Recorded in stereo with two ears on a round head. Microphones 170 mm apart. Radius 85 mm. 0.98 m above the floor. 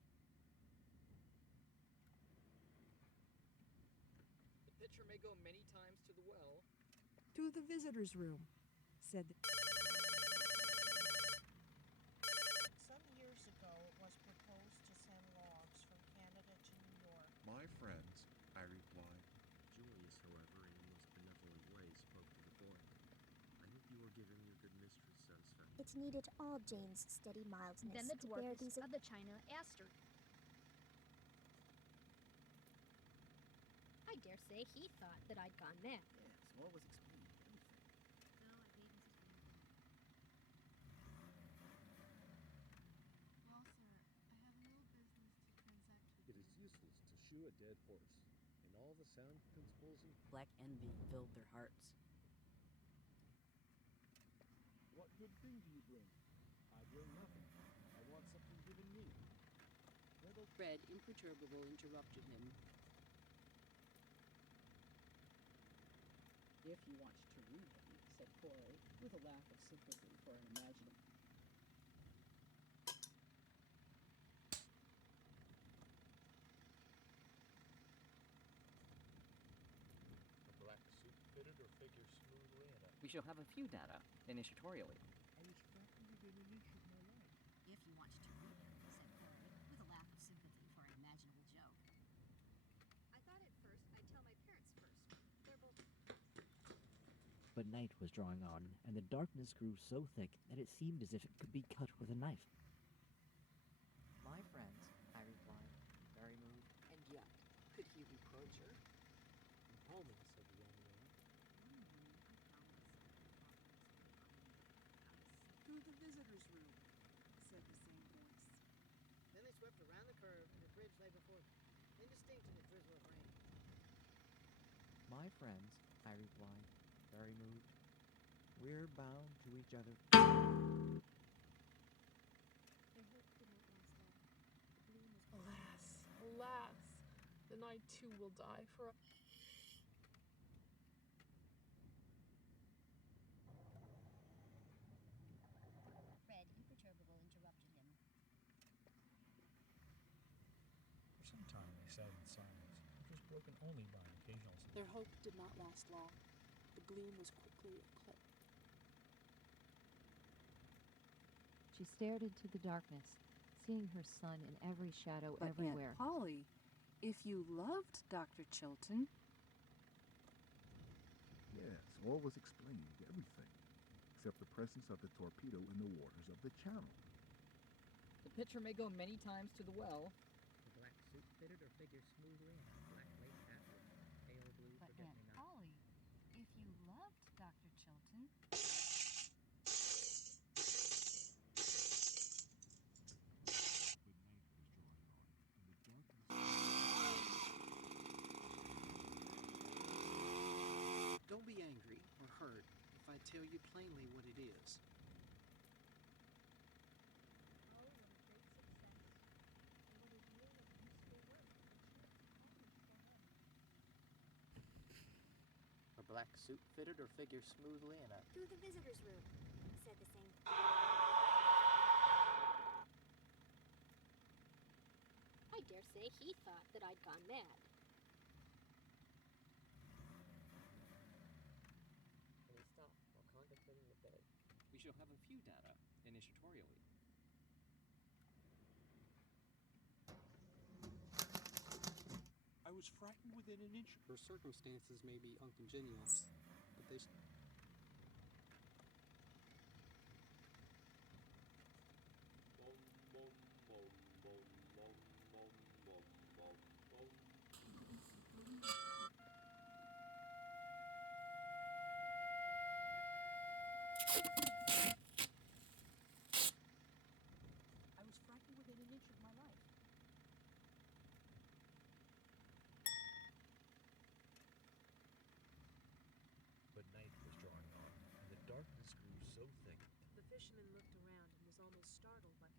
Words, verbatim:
The pitcher may go many times to the well. To the visitor's room, said the... Some years ago, it was proposed to send logs from Canada to New York. My friends, I replied. Julius, however, in the most benevolent way, spoke to the boy. I hope you are giving your good mistress satisfaction. It needed all Jane's steady mildness then the to bear these... of the China asked her. I dare say he thought that I'd gone mad. Yes, what was explaining everything? No, I gave him his Well, sir, I have a little business to transact with you. It is useless to shoe a dead horse. In all the sound principles and... Black envy filled their hearts. What good thing do you bring? I bring nothing. I want something given me. Little Fred, imperturbable, interrupted him. If you want to read them, said Corey, with a laugh of sympathy for an imaginable... A black suit fitted or figure smoothly in a... We shall have a few data, initiatorially. I was factored in an inch of my life. If you want to read them, said Corey, with a laugh of sympathy for an imaginable joke. I thought at first I'd tell my parents first. They're both... But night was drawing on, and the darkness grew so thick that it seemed as if it could be cut with a knife. My friends, I replied, very moved. And yet, could he reproach her? Tell me, said the young man. To the visitor's room, said the same voice. Then they swept around the curve, and the bridge lay before them, indistinct in the drizzle of rain. My friends, I replied, very moved. We're bound to each other. Their hope could not last long. The gloom was... Alas, alas, the night too will die for us. Fred, imperturbable, interrupted him. For some time they sat in silence, which was broken only by an occasional... Their hope did not last long. The gleam was quickly eclipsed. She stared into the darkness, seeing her son in every shadow but everywhere. Yet, Polly, if you loved Doctor Chilton... Yes, all was explained, everything, except the presence of the torpedo in the waters of the channel. The pitcher may go many times to the well. The black suit fitted or figure smoothly in a black lace hat with pale blue but forget-me-not. But Aunt Polly... If you loved Doctor Chilton... Good night was drawing on, and the darkness... Don't be angry or hurt if I tell you plainly what it is. Oh, what a great success. And what a deal of useful work that you have accomplished for him. A black suit fitted or figure smoothly in a... To the visitor's room, said the same. I dare say he thought that I'd gone mad. And he stopped while contemplating the bed. We shall have a few data, initiatorially. I was frightened within an inch. Her circumstances may be uncongenial, but they... I was frightened within an inch of my life. But night was drawing on, and the darkness grew so thick. The fisherman looked around and was almost startled by...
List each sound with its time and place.
4.7 s a man speaking: 50° right (ahead or behind)
7.3 s a woman speaking: 40° left (ahead or behind)
9.4 s a ringtone: 10° left (ahead or behind)
12.8 s a woman speaking: 40° right (ahead or behind)
17.4 s a man speaking: 50° right (ahead or behind)
19.7 s a man speaking: 80° right
25.8 s a woman speaking: 15° right (ahead or behind)
27.8 s a woman speaking: 5° left (ahead or behind)
34.1 s a woman speaking: 40° left (ahead or behind)
36.1 s a man speaking: 60° right (ahead or behind)
38.4 s a woman speaking: 80° right
43.4 s a woman speaking: 65° right (ahead or behind)
46.3 s a man speaking: 25° right (ahead or behind)
50.3 s a man speaking: centre (ahead or behind)
54.9 s a man speaking: 30° left (ahead or behind)
60.6 s a woman speaking: 55° right (ahead or behind)
66.6 s a woman speaking: 40° right (ahead or behind)
69.9 s a crack: 20° left (ahead or behind)
74.5 s a clap: 45° right (ahead or behind)
80.5 s a man speaking: 35° right (ahead or behind)
83.0 s a man speaking: 10° right (ahead or behind)
85.4 s a man speaking: 45° right (ahead or behind)
87.7 s a woman speaking: 80° right
93.1 s a woman speaking: 65° right (ahead or behind)
94.8 s running footsteps: 75° right (ahead or behind); by 98.6 s 60° right (ahead or behind)
97.6 s a man speaking: 35° left (ahead or behind)
104.2 s a man speaking: 20° right (ahead or behind)
106.9 s a woman speaking: 10° right (ahead or behind)
109.7 s a man speaking: 35° right (ahead or behind)
111.5 s a woman speaking: 85° right
115.7 s a woman speaking: 65° right (ahead or behind)
119.3 s a man speaking: 55° right (ahead or behind)
125.1 s a man speaking: 25° left (ahead or behind)
130.1 s a piano: 75° left (ahead or behind)
132.9 s a woman speaking: 35° right (ahead or behind)
135.3 s a woman speaking: centre (ahead or behind)
139.0 s a hiss: 65° right (ahead or behind)
143.5 s breathing: 20° right (ahead or behind)
146.3 s a woman speaking: 40° right (ahead or behind)
151.2 s a man speaking: 60° right (ahead or behind)
154.8 s a woman speaking: 30° right (ahead or behind)
161.7 s a woman speaking: 25° right (ahead or behind)
165.4 s a woman speaking: 15° left (ahead or behind)
171.5 s a man speaking: 75° left (ahead or behind)
178.2 s a man speaking: 25° left (ahead or behind)
180.7 s a man speaking: 50° right (ahead or behind)
184.8 s a woman speaking: 5° right (ahead or behind)
188.5 s breaking glass: 35° right (ahead or behind)
194.1 s a man speaking: 45° right (ahead or behind)
196.3 s a drill: 35° right (ahead or behind)
201.3 s a man speaking: 65° right (ahead or behind)
207.7 s a woman speaking: 65° right (ahead or behind)
214.5 s a phone buzzing: 85° right
216.0 s a man speaking: 25° right (ahead or behind)
218.3 s a woman speaking: centre (ahead or behind)
220.5 s a scream: 40° right (ahead or behind)
225.5 s a woman speaking: 30° right (ahead or behind)
232.5 s a man speaking: 35° right (ahead or behind)
234.7 s a man speaking: 40° right (ahead or behind)
240.1 s a cupboard door: 20° right (ahead or behind)
242.7 s a man speaking: 30° left (ahead or behind)
244.1 s a man speaking: 25° right (ahead or behind)
246.1 s a bird: centre (ahead or behind)
252.6 s singing: 55° right (ahead or behind)
257.5 s a chime: 90° right
259.2 s a flute: 10° left (ahead or behind)
263.9 s tape being pulled: 25° right (ahead or behind)
268.0 s a man speaking: 20° right (ahead or behind)
272.9 s a clink: 50° left (ahead or behind)
276.8 s a man speaking: 55° right (ahead or behind)
280.2 s a woman speaking: 70° right (ahead or behind)